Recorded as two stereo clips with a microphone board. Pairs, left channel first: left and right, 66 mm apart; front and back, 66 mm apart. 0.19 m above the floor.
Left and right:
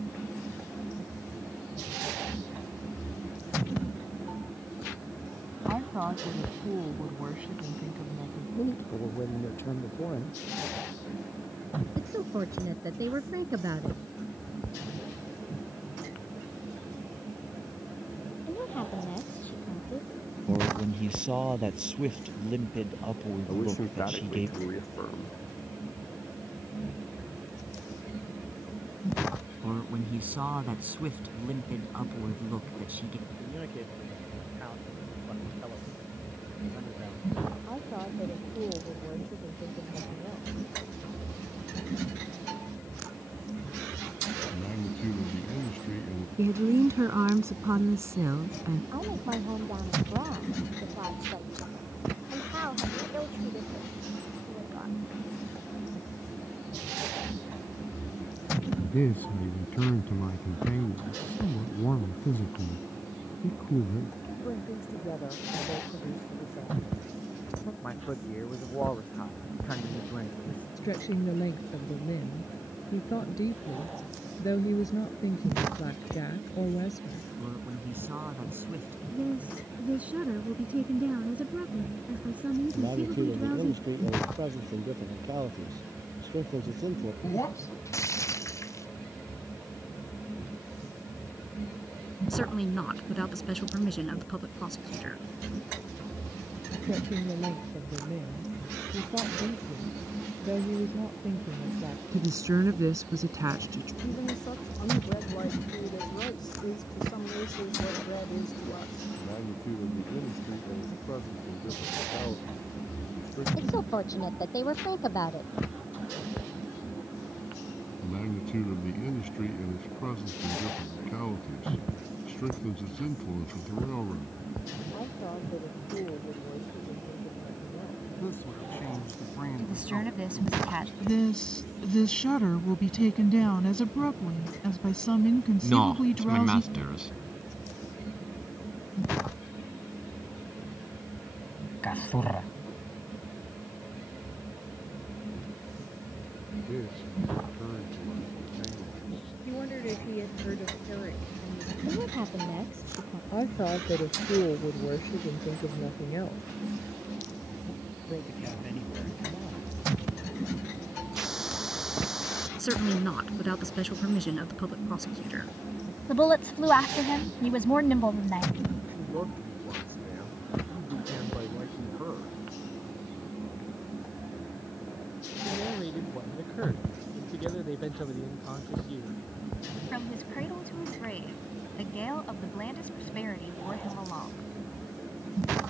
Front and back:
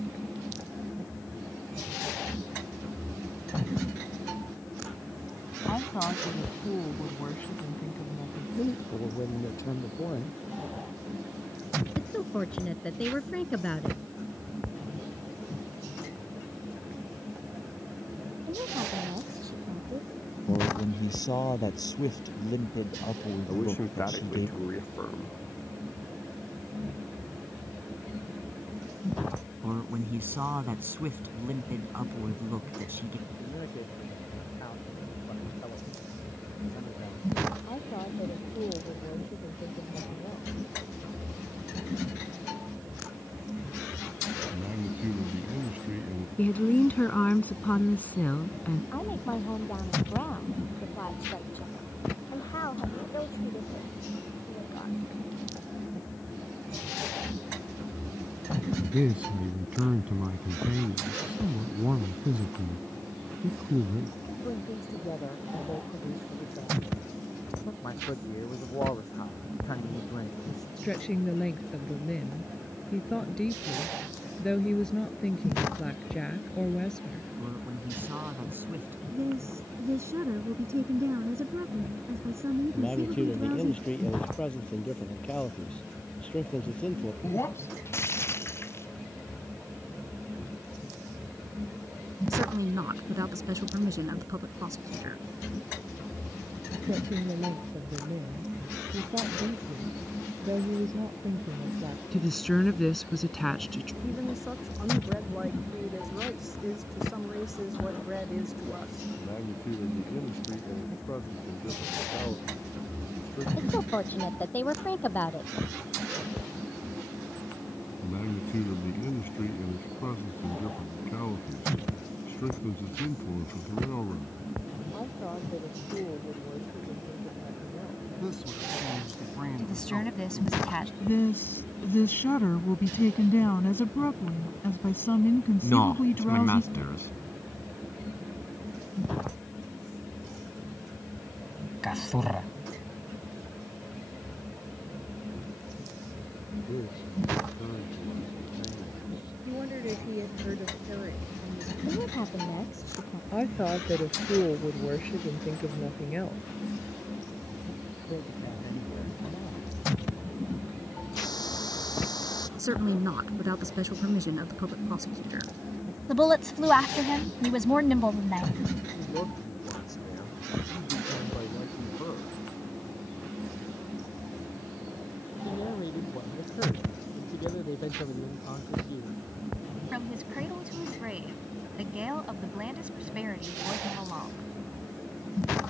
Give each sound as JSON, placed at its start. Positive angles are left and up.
{"t": 5.7, "sound": "a woman speaking", "azimuth_deg": -35}
{"t": 8.6, "sound": "a man speaking", "azimuth_deg": 40}
{"t": 12.0, "sound": "a woman speaking", "azimuth_deg": -75}
{"t": 18.5, "sound": "a woman speaking", "azimuth_deg": 155}
{"t": 20.5, "sound": "a man speaking", "azimuth_deg": -15}
{"t": 23.5, "sound": "a man speaking", "azimuth_deg": 55}
{"t": 29.6, "sound": "a man speaking", "azimuth_deg": -140}
{"t": 33.3, "sound": "a man speaking", "azimuth_deg": -15}
{"t": 37.7, "sound": "a woman speaking", "azimuth_deg": -5}
{"t": 44.5, "sound": "a man speaking", "azimuth_deg": 150}
{"t": 46.4, "sound": "a woman speaking", "azimuth_deg": -60}
{"t": 48.9, "sound": "a woman speaking", "azimuth_deg": -65}
{"t": 52.3, "sound": "a woman speaking", "azimuth_deg": -30}
{"t": 58.8, "sound": "a man speaking", "azimuth_deg": 125}
{"t": 64.2, "sound": "a woman speaking", "azimuth_deg": 40}
{"t": 67.8, "sound": "a man speaking", "azimuth_deg": 25}
{"t": 70.8, "sound": "a woman speaking", "azimuth_deg": 80}
{"t": 77.4, "sound": "a man speaking", "azimuth_deg": -130}
{"t": 79.1, "sound": "a woman speaking", "azimuth_deg": -150}
{"t": 82.7, "sound": "a man speaking", "azimuth_deg": -75}
{"t": 87.2, "sound": "breaking glass", "azimuth_deg": 50}
{"t": 92.3, "sound": "a woman speaking", "azimuth_deg": 175}
{"t": 96.8, "sound": "a woman speaking", "azimuth_deg": -150}
{"t": 102.1, "sound": "a woman speaking", "azimuth_deg": -85}
{"t": 104.0, "sound": "a woman speaking", "azimuth_deg": 95}
{"t": 109.2, "sound": "a man speaking", "azimuth_deg": 50}
{"t": 113.6, "sound": "a woman speaking", "azimuth_deg": 60}
{"t": 118.0, "sound": "a man speaking", "azimuth_deg": 20}
{"t": 124.9, "sound": "a woman speaking", "azimuth_deg": 70}
{"t": 128.2, "sound": "a man speaking", "azimuth_deg": 105}
{"t": 129.6, "sound": "a woman speaking", "azimuth_deg": -60}
{"t": 131.0, "sound": "a woman speaking", "azimuth_deg": 25}
{"t": 135.6, "sound": "a man speaking", "azimuth_deg": -15}
{"t": 141.8, "sound": "a man speaking", "azimuth_deg": 100}
{"t": 146.5, "sound": "a man speaking", "azimuth_deg": 5}
{"t": 149.4, "sound": "a woman speaking", "azimuth_deg": 145}
{"t": 151.8, "sound": "a woman speaking", "azimuth_deg": -35}
{"t": 153.3, "sound": "a woman speaking", "azimuth_deg": 70}
{"t": 158.1, "sound": "a man speaking", "azimuth_deg": 5}
{"t": 161.2, "sound": "a hiss", "azimuth_deg": -5}
{"t": 162.6, "sound": "a woman speaking", "azimuth_deg": 180}
{"t": 166.1, "sound": "a woman speaking", "azimuth_deg": 70}
{"t": 168.9, "sound": "a man speaking", "azimuth_deg": -30}
{"t": 175.4, "sound": "a man speaking", "azimuth_deg": 5}
{"t": 179.9, "sound": "a woman speaking", "azimuth_deg": 130}